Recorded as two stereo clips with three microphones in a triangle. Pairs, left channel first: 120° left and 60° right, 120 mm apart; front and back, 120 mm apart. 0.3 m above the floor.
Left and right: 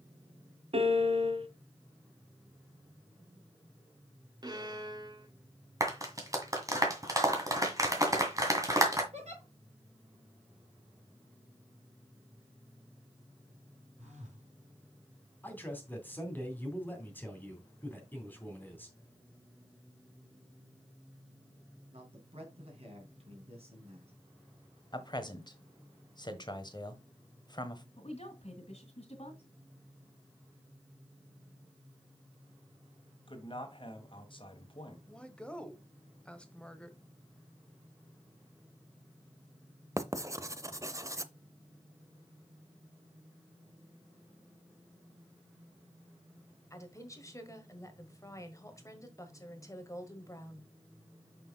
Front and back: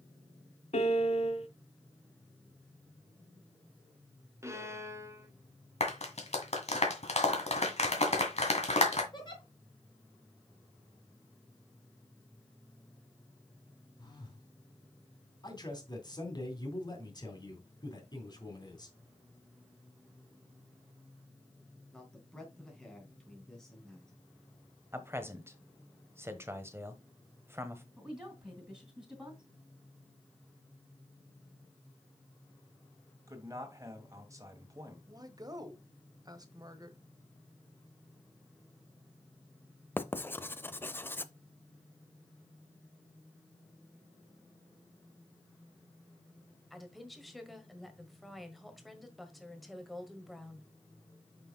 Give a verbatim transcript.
I trust that someday you will let me tell you who that English woman is. Not the breadth of a hair between this and that. A present, said Drysdale, from a... But we don't pay the bishops, Mister Boggs. Could not have outside employment. Why go? Asked Margaret. Add a pinch of sugar and let them fry in hot rendered butter until a golden brown.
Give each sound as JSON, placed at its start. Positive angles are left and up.
{"t": 0.7, "sound": "a piano", "azimuth_deg": -25, "distance_m": 0.8}
{"t": 4.4, "sound": "a violin", "azimuth_deg": -115, "distance_m": 1.3}
{"t": 5.8, "sound": "a clap", "azimuth_deg": 0, "distance_m": 2.0}
{"t": 9.1, "sound": "a giggle", "azimuth_deg": -50, "distance_m": 5.0}
{"t": 14.0, "sound": "a phone buzzing", "azimuth_deg": -55, "distance_m": 5.0}
{"t": 15.4, "sound": "a man speaking", "azimuth_deg": 50, "distance_m": 2.5}
{"t": 21.9, "sound": "a man speaking", "azimuth_deg": -85, "distance_m": 3.0}
{"t": 24.9, "sound": "a man speaking", "azimuth_deg": 125, "distance_m": 1.2}
{"t": 28.0, "sound": "a woman speaking", "azimuth_deg": 100, "distance_m": 2.5}
{"t": 33.3, "sound": "a man speaking", "azimuth_deg": 130, "distance_m": 1.8}
{"t": 35.1, "sound": "a woman speaking", "azimuth_deg": -165, "distance_m": 1.0}
{"t": 40.0, "sound": "writing", "azimuth_deg": -45, "distance_m": 0.6}
{"t": 46.7, "sound": "a woman speaking", "azimuth_deg": 90, "distance_m": 1.4}